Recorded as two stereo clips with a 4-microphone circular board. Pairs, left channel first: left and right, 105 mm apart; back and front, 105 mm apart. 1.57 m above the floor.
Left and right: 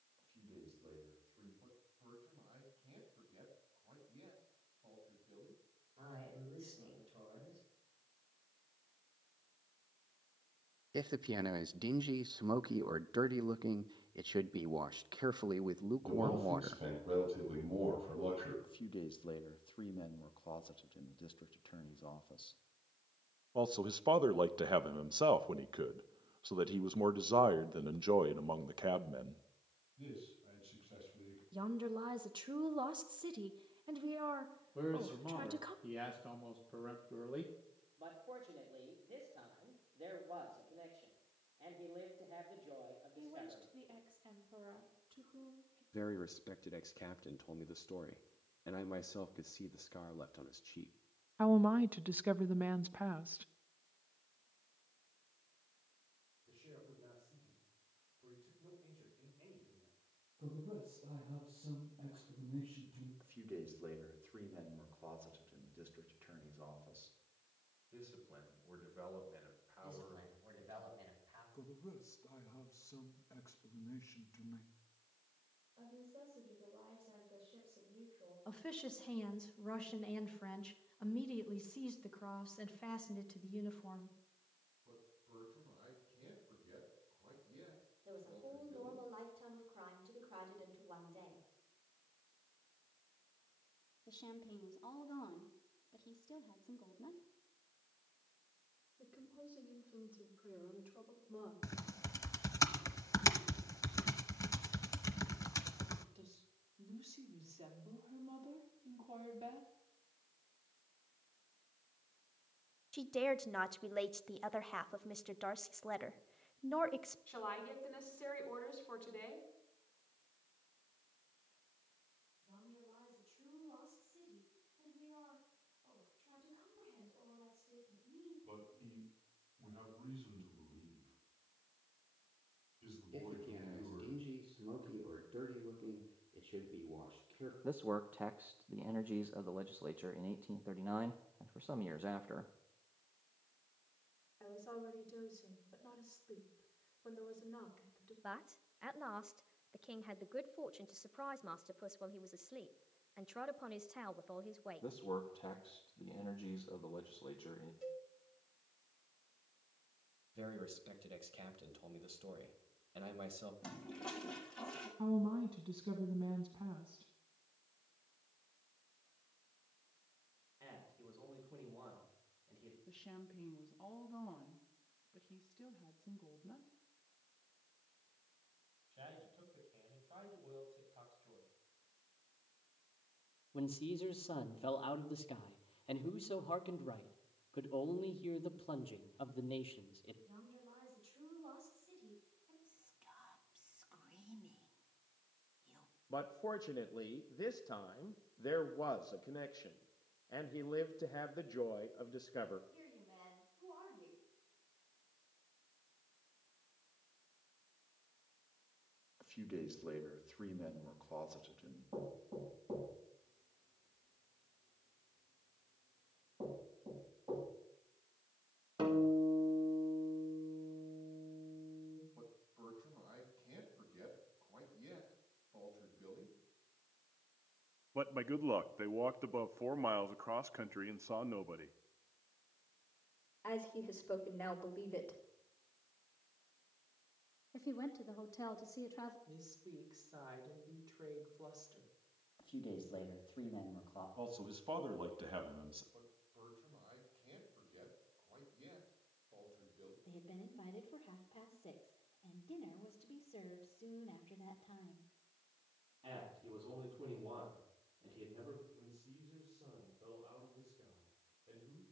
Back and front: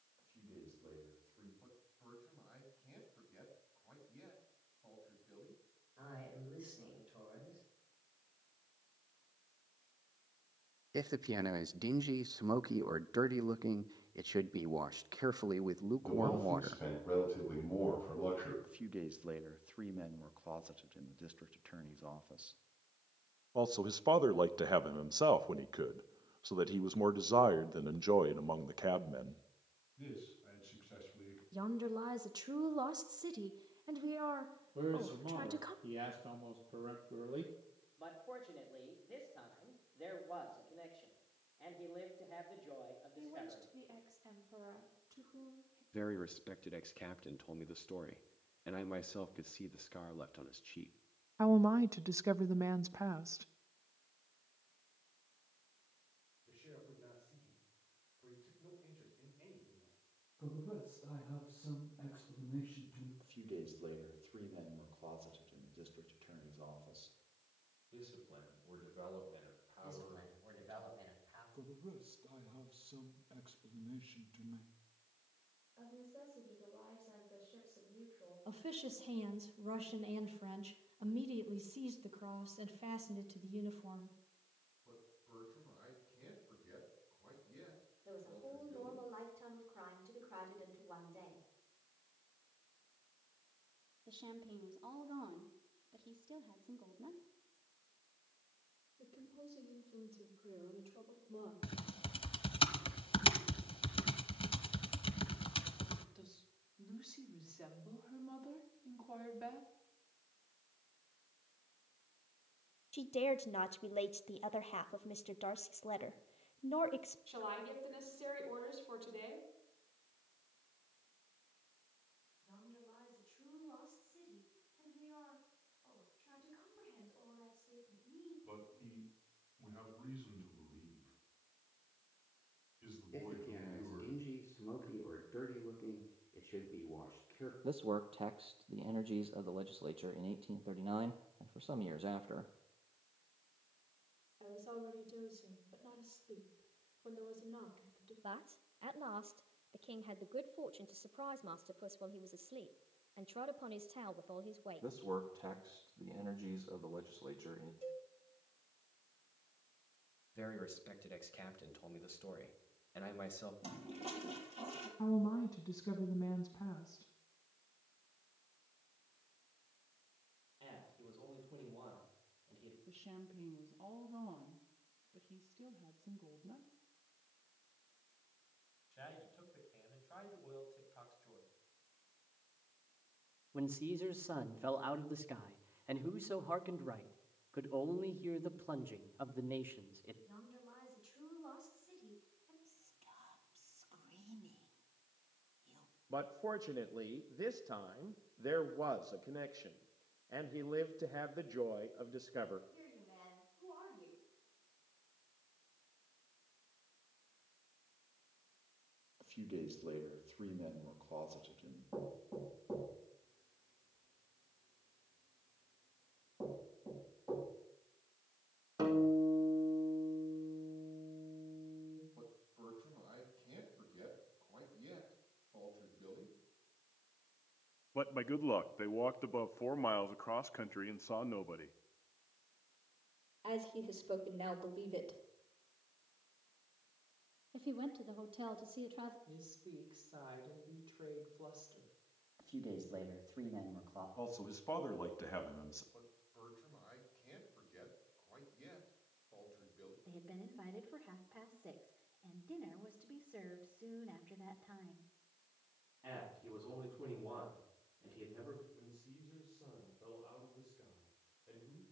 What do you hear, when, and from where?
0.2 s a man speaking: 65° right, 7.5 m
1.6 s a man speaking: 95° right, 10 m
6.0 s a man speaking: 75° right, 7.5 m
10.9 s a man speaking: 50° right, 0.5 m
16.0 s a man speaking: 105° right, 10 m
18.6 s a man speaking: 75° left, 0.8 m
23.6 s a man speaking: 50° right, 0.6 m
30.0 s a man speaking: 95° right, 7 m
31.5 s a woman speaking: 50° right, 1.1 m
34.8 s a man speaking: 10° right, 1.8 m
38.0 s a man speaking: 90° right, 2.5 m
43.1 s a woman speaking: 55° right, 4 m
45.9 s a man speaking: 110° left, 0.5 m
51.4 s a woman speaking: 35° right, 0.5 m
56.5 s a man speaking: 75° right, 5.5 m
60.4 s a man speaking: 110° right, 7.5 m
63.2 s a man speaking: 20° right, 4 m
67.9 s a man speaking: 20° right, 6.5 m
69.8 s a man speaking: 55° right, 9 m
71.5 s a man speaking: 30° left, 1.8 m
75.8 s a woman speaking: 65° right, 6 m
78.5 s a woman speaking: 10° left, 2.5 m
84.8 s a man speaking: 85° right, 9.5 m
88.0 s a woman speaking: 65° right, 6 m
94.1 s a woman speaking: 40° left, 2.5 m
99.0 s a woman speaking: 15° right, 6 m
101.6 s typing on a keyboard: 150° left, 0.7 m
106.2 s a woman speaking: 80° right, 4 m
112.9 s a woman speaking: straight behind, 0.7 m
117.3 s a woman speaking: 15° left, 5 m
122.4 s a woman speaking: 100° right, 6 m
128.4 s a man speaking: 75° right, 9.5 m
133.1 s a man speaking: 115° right, 3.5 m
137.6 s a man speaking: 20° right, 0.6 m
144.4 s a woman speaking: 10° left, 4 m
148.2 s a man speaking: 5° right, 0.8 m
154.8 s a man speaking: 45° left, 1.6 m
157.8 s a cowbell: 5° right, 4.5 m
160.3 s a man speaking: 110° right, 2 m
163.6 s a toilet flushing: 10° left, 3 m
165.0 s a woman speaking: 125° right, 1.8 m
170.6 s a man speaking: 35° right, 5.5 m
172.9 s a woman speaking: 5° left, 1.7 m
178.9 s a man speaking: 95° right, 8 m
183.5 s a man speaking: 70° left, 1.2 m
190.2 s a woman speaking: 85° right, 9 m
192.7 s whispering: 10° right, 2.5 m
196.1 s a man speaking: 45° left, 0.8 m
202.7 s a woman speaking: 60° right, 7.5 m
209.2 s a man speaking: 5° right, 3 m
211.9 s knocking: 65° right, 10 m
218.8 s a guitar: 50° right, 4 m
222.2 s a man speaking: 40° right, 7 m
227.9 s a man speaking: 130° right, 0.6 m
233.4 s a woman speaking: 20° left, 3.5 m
237.5 s a woman speaking: 30° left, 2.5 m
239.3 s a woman speaking: 40° right, 4.5 m
242.4 s a man speaking: 50° left, 2.5 m
244.2 s a man speaking: 120° right, 1.9 m
245.9 s a man speaking: 95° right, 5 m
250.1 s a woman speaking: 75° left, 1.6 m
256.0 s a man speaking: 70° right, 10 m
258.7 s a man speaking: 85° right, 5 m